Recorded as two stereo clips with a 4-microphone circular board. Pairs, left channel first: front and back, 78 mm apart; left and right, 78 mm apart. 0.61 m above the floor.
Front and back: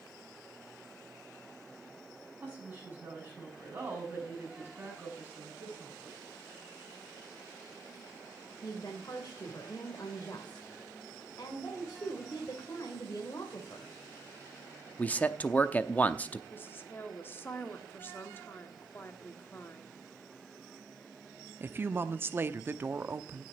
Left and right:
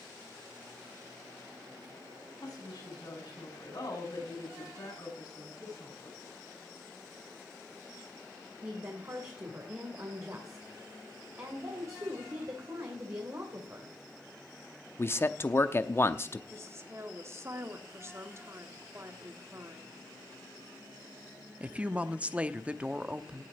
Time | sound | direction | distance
2.4 | a woman speaking | 115° left | 5.5 m
8.6 | a woman speaking | 45° right | 2.5 m
15.0 | a man speaking | 60° left | 0.7 m
16.5 | a woman speaking | 50° right | 1.5 m
21.6 | a woman speaking | 150° right | 0.7 m